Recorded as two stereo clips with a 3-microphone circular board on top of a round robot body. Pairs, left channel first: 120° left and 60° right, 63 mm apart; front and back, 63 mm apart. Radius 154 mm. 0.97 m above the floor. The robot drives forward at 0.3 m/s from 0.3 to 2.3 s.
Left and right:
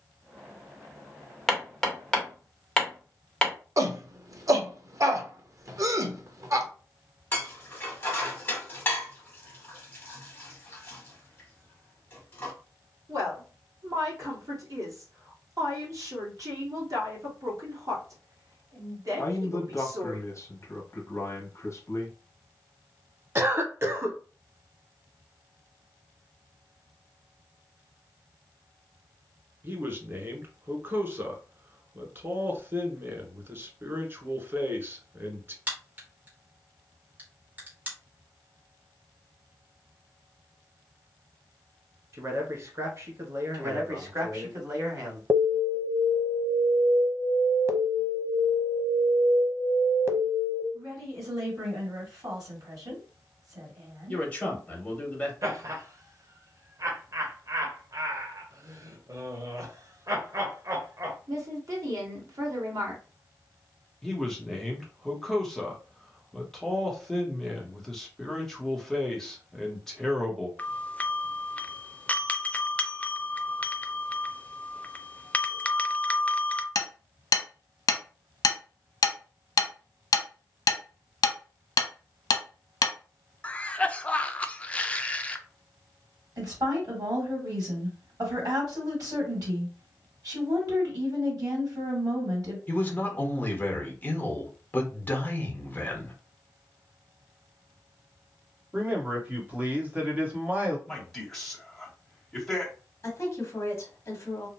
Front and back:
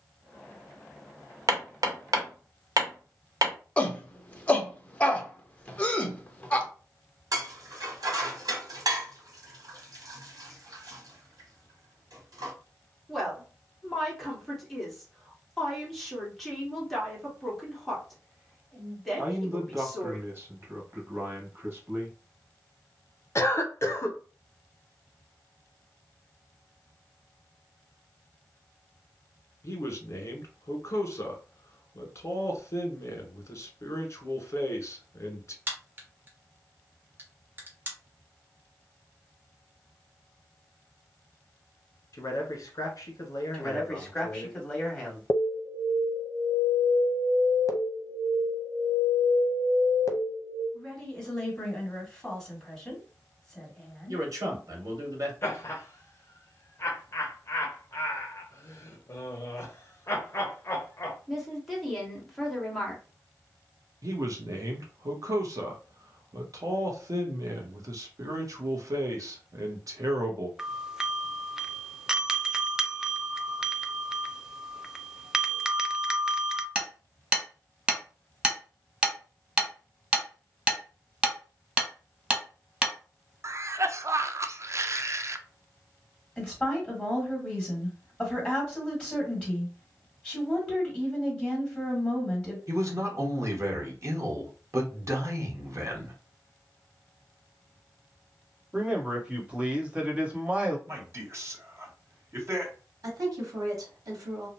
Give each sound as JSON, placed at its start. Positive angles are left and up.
{"t": 1.5, "sound": "hammering", "azimuth_deg": -155, "distance_m": 0.9}
{"t": 3.8, "sound": "a shout", "azimuth_deg": -65, "distance_m": 1.0}
{"t": 7.3, "sound": "dishes clattering", "azimuth_deg": 180, "distance_m": 1.4}
{"t": 13.1, "sound": "a woman speaking", "azimuth_deg": -85, "distance_m": 1.3}
{"t": 19.2, "sound": "a man speaking", "azimuth_deg": 140, "distance_m": 1.3}
{"t": 23.4, "sound": "a cough", "azimuth_deg": -30, "distance_m": 1.1}
{"t": 29.6, "sound": "a man speaking", "azimuth_deg": -25, "distance_m": 1.4}
{"t": 35.7, "sound": "a crack", "azimuth_deg": -120, "distance_m": 1.1}
{"t": 42.1, "sound": "a man speaking", "azimuth_deg": -25, "distance_m": 1.3}
{"t": 43.5, "sound": "a man speaking", "azimuth_deg": -75, "distance_m": 1.6}
{"t": 45.3, "sound": "an alarm", "azimuth_deg": -15, "distance_m": 0.8}
{"t": 50.7, "sound": "a woman speaking", "azimuth_deg": -80, "distance_m": 1.8}
{"t": 54.1, "sound": "a man speaking", "azimuth_deg": -175, "distance_m": 1.5}
{"t": 55.4, "sound": "laughter", "azimuth_deg": -40, "distance_m": 0.8}
{"t": 61.3, "sound": "a woman speaking", "azimuth_deg": -90, "distance_m": 1.4}
{"t": 64.0, "sound": "a man speaking", "azimuth_deg": -155, "distance_m": 0.7}
{"t": 70.6, "sound": "a doorbell", "azimuth_deg": 115, "distance_m": 0.6}
{"t": 76.8, "sound": "hammering", "azimuth_deg": 105, "distance_m": 0.6}
{"t": 83.4, "sound": "a cough", "azimuth_deg": 180, "distance_m": 0.5}
{"t": 86.4, "sound": "a woman speaking", "azimuth_deg": -80, "distance_m": 1.7}
{"t": 92.7, "sound": "a man speaking", "azimuth_deg": 175, "distance_m": 1.2}
{"t": 98.7, "sound": "a man speaking", "azimuth_deg": -115, "distance_m": 1.0}
{"t": 100.9, "sound": "a man speaking", "azimuth_deg": -155, "distance_m": 1.5}
{"t": 103.0, "sound": "a woman speaking", "azimuth_deg": 170, "distance_m": 1.2}